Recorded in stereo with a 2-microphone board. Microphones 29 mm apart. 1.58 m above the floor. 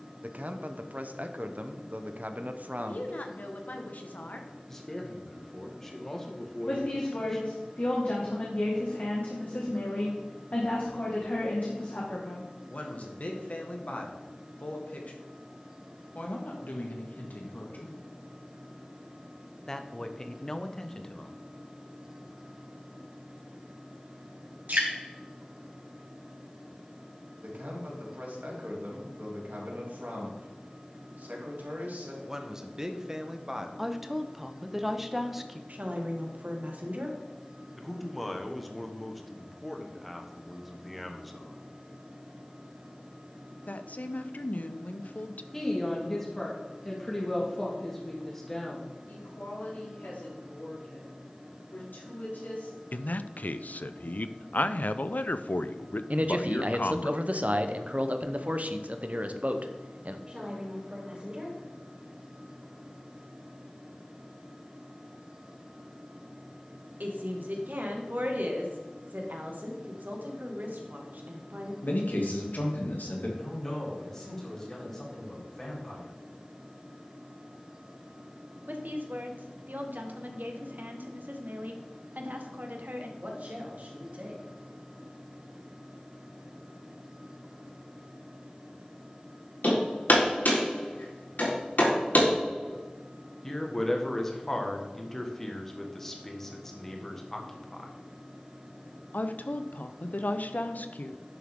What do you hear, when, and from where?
0.2 s a man speaking: 60° right (ahead or behind), 0.9 m
2.8 s a woman speaking: 65° left (ahead or behind), 1.4 m
4.7 s a man speaking: 10° left (ahead or behind), 1.7 m
6.7 s a woman speaking: 60° left (ahead or behind), 1.9 m
12.7 s a man speaking: 50° left (ahead or behind), 1.8 m
16.1 s a woman speaking: 60° left (ahead or behind), 1.6 m
19.7 s a man speaking: 15° left (ahead or behind), 0.8 m
24.7 s dripping: 70° right (ahead or behind), 3.5 m
27.4 s a man speaking: 85° right, 3 m
32.2 s a man speaking: 20° right (ahead or behind), 1.1 m
33.8 s a woman speaking: 5° right (ahead or behind), 0.9 m
35.7 s a woman speaking: 60° right (ahead or behind), 1.7 m
37.8 s a man speaking: centre (ahead or behind), 1.3 m
43.7 s a woman speaking: 60° left (ahead or behind), 0.7 m
45.5 s a woman speaking: 10° left (ahead or behind), 2.0 m
49.1 s a woman speaking: 80° left, 4 m
52.9 s a man speaking: 65° left (ahead or behind), 0.5 m
56.1 s a man speaking: 50° right (ahead or behind), 0.9 m
60.3 s a woman speaking: 40° right (ahead or behind), 4.5 m
67.0 s a woman speaking: 80° right, 2 m
71.8 s a man speaking: 75° left (ahead or behind), 2.5 m
73.4 s a man speaking: 20° left (ahead or behind), 4 m
78.7 s a woman speaking: 80° right, 1.5 m
83.2 s a man speaking: 55° right (ahead or behind), 3 m
89.6 s hammering: 70° left (ahead or behind), 4 m
93.4 s a man speaking: 15° left (ahead or behind), 1.6 m
99.1 s a woman speaking: 70° left (ahead or behind), 0.8 m